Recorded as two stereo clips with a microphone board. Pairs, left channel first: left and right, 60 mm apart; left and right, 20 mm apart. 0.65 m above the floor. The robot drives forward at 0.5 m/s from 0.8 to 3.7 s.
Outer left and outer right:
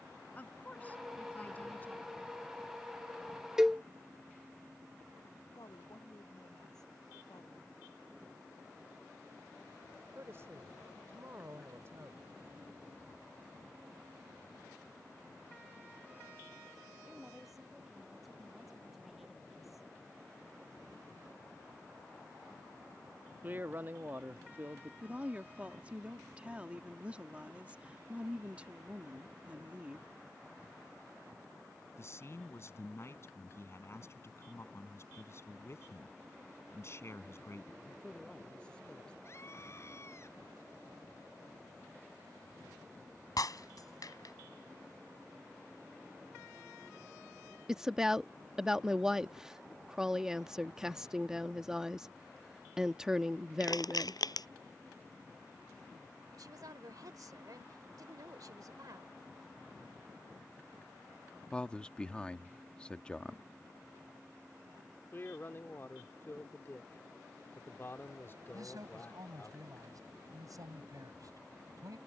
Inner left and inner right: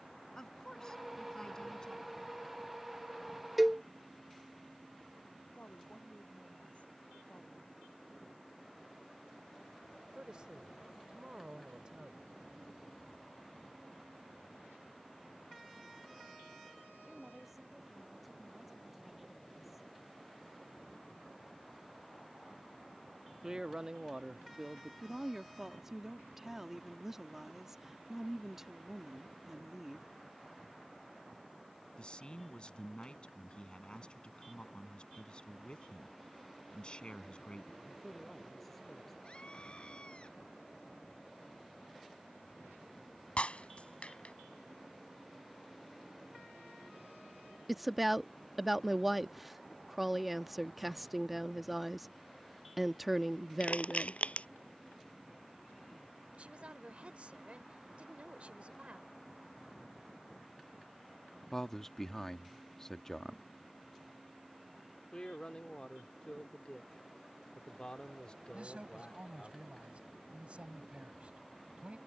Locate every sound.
0.3 s a woman speaking: 25° left (ahead or behind)
3.6 s a cowbell: 10° right (ahead or behind)
5.5 s a woman speaking: 80° left
10.2 s a woman speaking: 40° right (ahead or behind)
17.1 s a woman speaking: centre (ahead or behind)
23.4 s a man speaking: 30° right (ahead or behind)
25.0 s a woman speaking: 20° right (ahead or behind)
32.0 s a man speaking: 45° left (ahead or behind)
37.8 s a man speaking: 15° left (ahead or behind)
39.2 s a scream: 45° left (ahead or behind)
43.4 s breaking glass: 75° left (ahead or behind)
47.7 s a woman speaking: 10° right (ahead or behind)
53.6 s crushing: 85° left
56.3 s a woman speaking: 75° right (ahead or behind)
61.5 s a man speaking: 15° left (ahead or behind)
65.1 s a man speaking: 35° left (ahead or behind)
68.5 s a man speaking: 70° right (ahead or behind)